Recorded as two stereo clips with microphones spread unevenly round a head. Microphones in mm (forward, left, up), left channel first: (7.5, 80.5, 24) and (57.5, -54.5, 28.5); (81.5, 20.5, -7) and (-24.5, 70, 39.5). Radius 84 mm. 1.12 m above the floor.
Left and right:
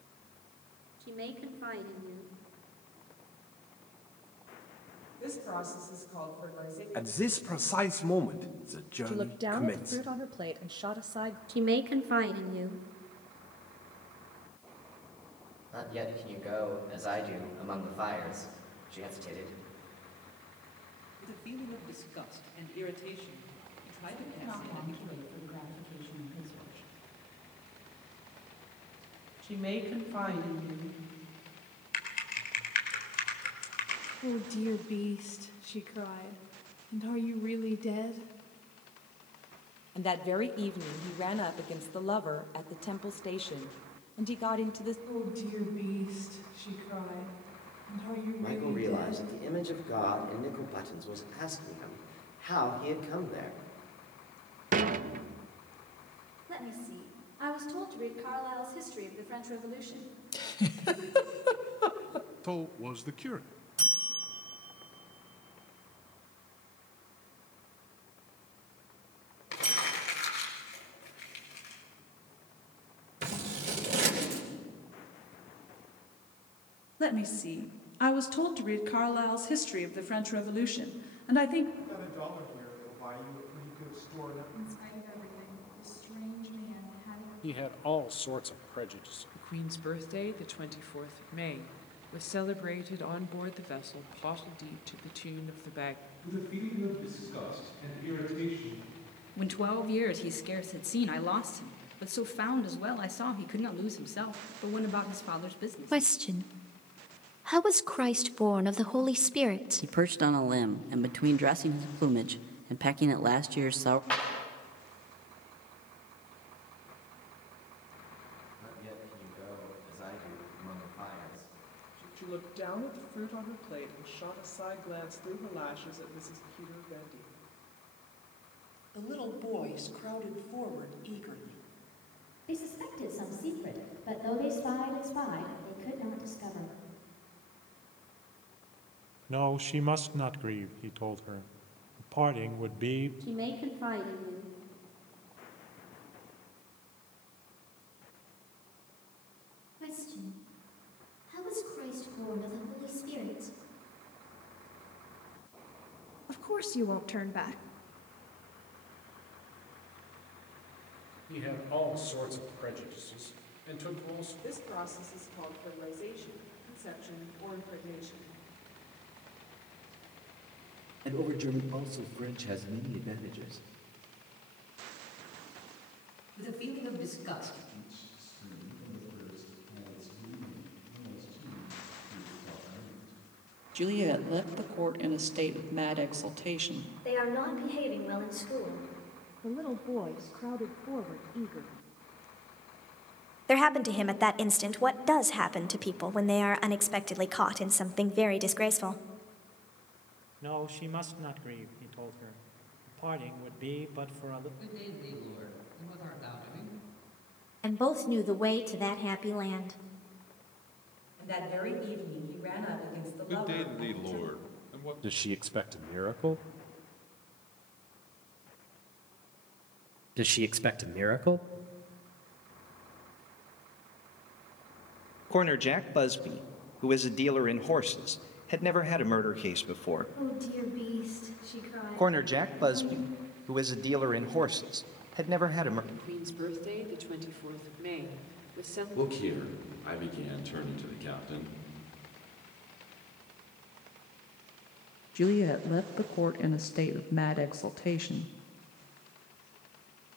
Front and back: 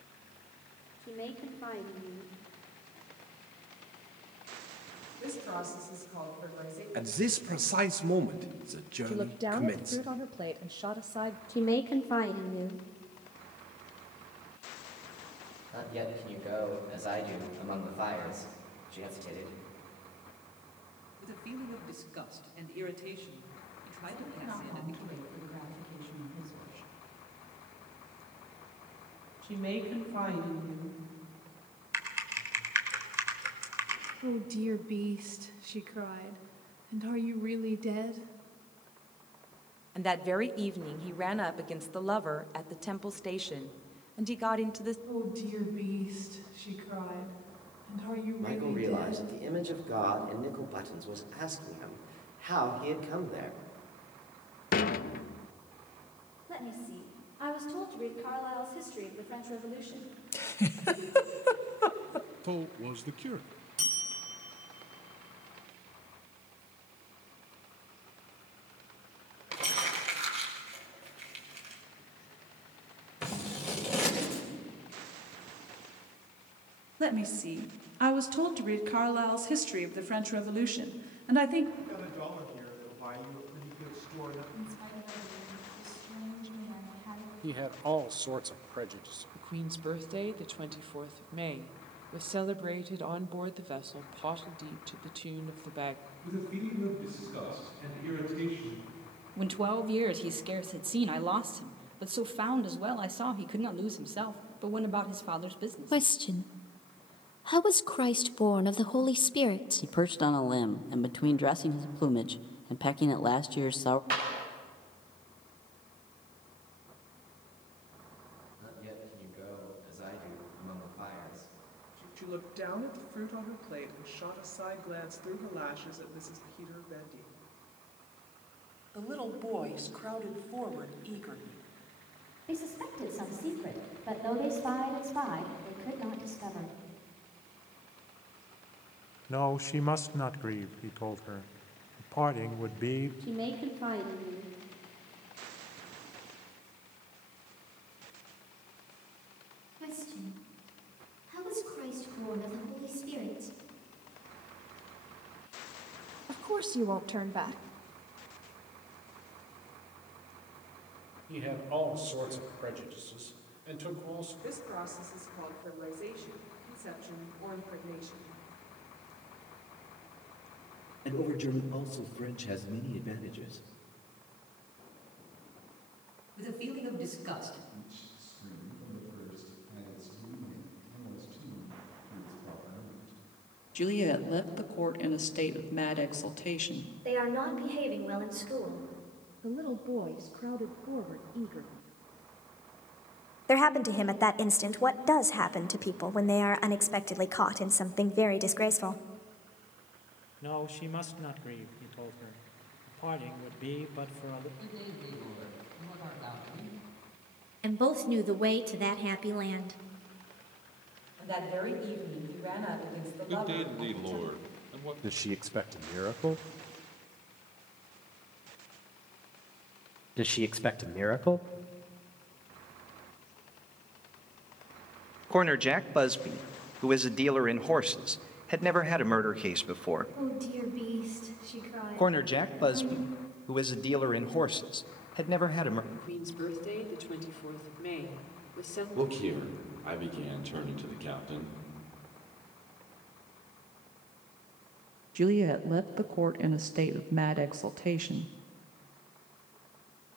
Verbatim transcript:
She may confide in you. This process is called fertilization. At this precise moment, the journey She looked down commenced. at the fruit on her plate and shot aside. She may confide in you. Not yet can you go, as I do, among the fires. She hesitated. With a feeling of disgust and irritation, he tried to pass in and to wait for the gratification of his wish. She may confide in you. Oh, dear beast, she cried. And are you really dead? And that very evening he ran up against the lover at the temple station, and he got into this. Oh, dear beast, she cried. And are you really Michael realized dead? that the image of God in nickel buttons was asking him how he had come there. Let me see. I was told to read Carlyle's History of the French Revolution. So was the cure. Let me see. I was told to read Carlyle's History of the French Revolution, and I think... I've got a dollar here that'll buy you a pretty good store. In spite of everything, this strange man had... He had all sorts of prejudice. The Queen's birthday, the twenty-fourth of May, was celebrated on board the vessel Pottle Deep to the tune of the bag. With a feeling of disgust and irritation. When twelve years he scarce had seen, I lost him. But so found as well, I saw he could not lose himself, but went about his father's business. Question. How was Christ born of the Holy Spirit? He perched on a limb, and between dressing his plumage and pecking at last year's sour... Not yet can you go, as I do, among the fires. She looked down at the fruit on her plate and shot a side glance through her lashes at Missus Peter Van Dien. The little boys crowded forward eagerly. They suspected some secret, but though they spied and spied, they could not discover. No, she must not grieve, he told her. The parting would be... She may confide in you. Question. How was Christ born of the Holy Spirit? Of course you won't turn back. He had all sorts of prejudices, and took all... This process is called fertilization, conception, or impregnation. And over German also French has many advantages. With a feeling of disgust. Juliet left the court in a state of mad exultation. They are not behaving well in school. The little boys crowded forward eagerly. There happened to him at that instant what does happen to people when they are unexpectedly caught in something very disgraceful. No, she must not grieve, he told her. The parting would be but for a little... And both knew the way to that happy land. And that very evening he ran up against the lover. Good day indeed, Lord. And what... Does she expect a miracle? Does she expect a miracle? Coroner Jack Busby, who is a dealer in horses, had never had a murder case before. Oh, dear beast, she cried. Coroner Jack Busby, who is a dealer in horses, had never had a murder. The Queen's birthday, the twenty-fourth of May, was celebrated. Look here, I began turning to the captain. Juliet left the court in a state of mad exultation.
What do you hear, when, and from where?
1.0 s a woman speaking: 100° right, 3 m
5.2 s a woman speaking: 165° left, 7 m
6.9 s a man speaking: 175° right, 1.4 m
9.1 s a woman speaking: 135° right, 1.0 m
11.5 s a woman speaking: 95° right, 1.5 m
15.7 s a man speaking: 155° right, 7.5 m
21.2 s a man speaking: 155° left, 2.5 m
24.0 s a woman speaking: 175° left, 6 m
29.4 s a woman speaking: 160° right, 6 m
31.9 s typing on a keyboard: 90° left, 4 m
34.2 s a woman speaking: 155° left, 1.7 m
40.0 s a woman speaking: 60° left, 1.7 m
45.1 s a woman speaking: 155° left, 7 m
48.4 s a man speaking: 150° left, 3.5 m
54.7 s dishes clattering: 40° right, 0.8 m
56.5 s a woman speaking: 140° right, 4 m
60.3 s a giggle: 60° left, 1.1 m
62.4 s a man speaking: 155° right, 0.7 m
63.8 s a bell: 140° right, 8 m
69.5 s crumpling: 120° left, 7 m
73.2 s scissors: 120° right, 4 m
77.0 s a woman speaking: 150° left, 2.0 m
81.8 s a man speaking: straight behind, 8.5 m
84.5 s a woman speaking: 100° left, 9.5 m
87.4 s a man speaking: 90° left, 0.8 m
89.3 s a woman speaking: 110° left, 1.1 m
96.2 s a man speaking: 160° left, 8 m
99.4 s a man speaking: 110° left, 1.5 m
105.9 s a woman speaking: 15° left, 0.8 m
109.8 s a man speaking: 60° right, 0.7 m
114.1 s a clap: 165° right, 6.5 m
118.6 s a man speaking: 170° right, 8.5 m
122.2 s a woman speaking: 165° left, 2.5 m
128.9 s a woman speaking: 80° left, 3.5 m
132.5 s a woman speaking: 80° left, 4 m
139.3 s a man speaking: 50° right, 0.9 m
143.2 s a woman speaking: 140° right, 2 m
149.8 s a woman speaking: 150° left, 10 m
156.3 s a woman speaking: 100° left, 1.5 m
161.3 s a man speaking: 135° left, 4.5 m
164.4 s a woman speaking: 160° left, 4 m
171.1 s a man speaking: 25° right, 2.5 m
176.4 s a man speaking: 160° left, 7.5 m
177.7 s a man speaking: 140° left, 8 m
183.8 s a woman speaking: 30° right, 2.5 m
187.1 s a woman speaking: 150° left, 5 m
189.4 s a woman speaking: 165° right, 1.4 m
193.5 s a woman speaking: 25° left, 1.2 m
200.4 s a man speaking: 35° right, 1.6 m
204.6 s a man speaking: 105° left, 9.5 m
207.6 s a woman speaking: straight behind, 1.8 m
211.2 s a woman speaking: 105° left, 8.5 m
213.3 s a man speaking: 115° left, 1.6 m
215.0 s a man speaking: 130° right, 0.7 m
220.2 s a man speaking: 100° right, 0.8 m
225.3 s a man speaking: 70° left, 1.2 m
230.2 s a woman speaking: 135° left, 6.5 m
232.0 s a man speaking: 10° right, 1.3 m
235.9 s a woman speaking: 45° right, 3 m
238.9 s a man speaking: 125° left, 4 m
245.2 s a woman speaking: 140° left, 0.8 m